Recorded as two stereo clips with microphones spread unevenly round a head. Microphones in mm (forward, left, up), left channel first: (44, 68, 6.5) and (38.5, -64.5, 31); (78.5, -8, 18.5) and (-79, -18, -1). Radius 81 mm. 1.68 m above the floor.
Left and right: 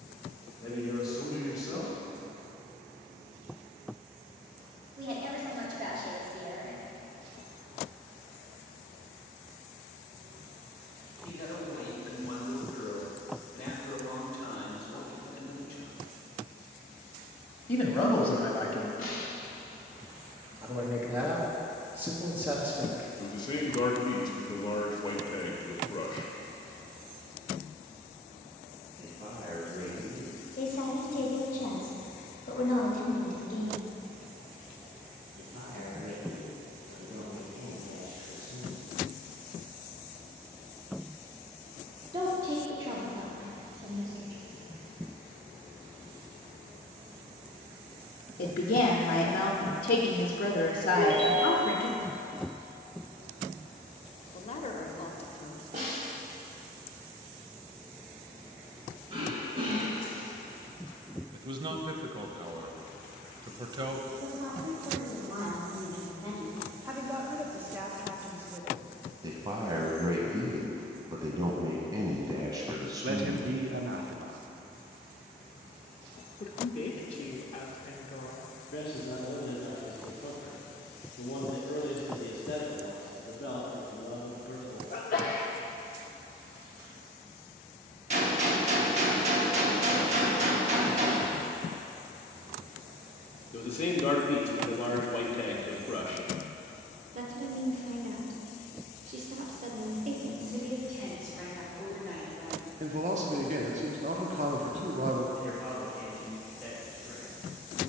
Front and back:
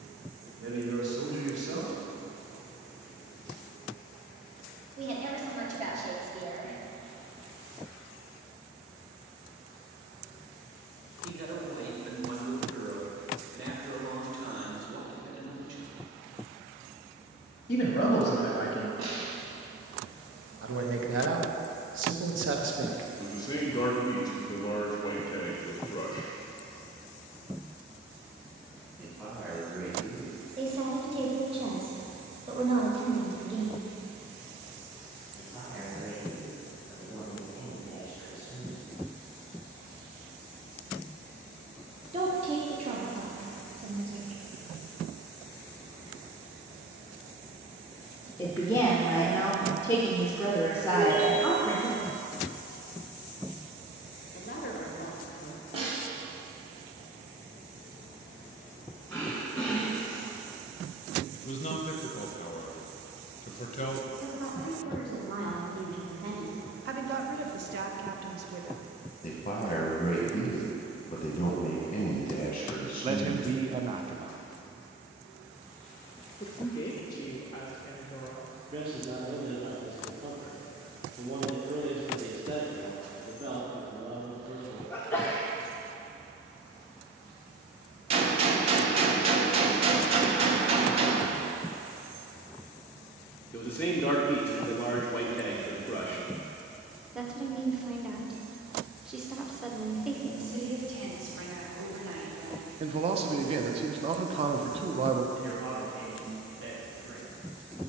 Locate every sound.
0.6 s a man speaking: 160° left, 1.5 m
5.0 s a woman speaking: 130° right, 1.3 m
11.2 s a man speaking: 140° left, 1.2 m
17.7 s a man speaking: 25° left, 0.7 m
19.0 s a snare drum: 125° left, 1.2 m
20.6 s a man speaking: 170° right, 0.8 m
23.2 s a man speaking: 35° left, 0.6 m
29.0 s a man speaking: 95° right, 2 m
30.6 s a woman speaking: 125° left, 1.0 m
35.4 s a man speaking: 95° right, 1.8 m
42.1 s a woman speaking: 130° right, 0.8 m
48.4 s a woman speaking: 85° left, 0.6 m
50.9 s a ringtone: 105° right, 1.4 m
54.3 s a man speaking: 50° left, 0.6 m
55.7 s a snare drum: 120° right, 1.2 m
59.1 s throat clearing: 70° right, 1.3 m
61.3 s a man speaking: 40° right, 0.5 m
64.1 s a woman speaking: 155° right, 1.6 m
66.8 s a woman speaking: 165° right, 0.6 m
69.2 s a man speaking: 45° right, 0.6 m
73.0 s a man speaking: 115° right, 0.5 m
76.4 s a woman speaking: 50° left, 0.5 m
78.7 s a man speaking: 120° left, 0.8 m
84.9 s a sneeze: 80° left, 0.6 m
88.1 s a gunshot: 120° right, 0.6 m
93.5 s a man speaking: 70° left, 0.8 m
97.2 s a woman speaking: 85° right, 0.7 m
100.3 s a woman speaking: 170° left, 1.7 m
102.8 s a man speaking: 120° right, 0.5 m
105.3 s a man speaking: 175° left, 1.5 m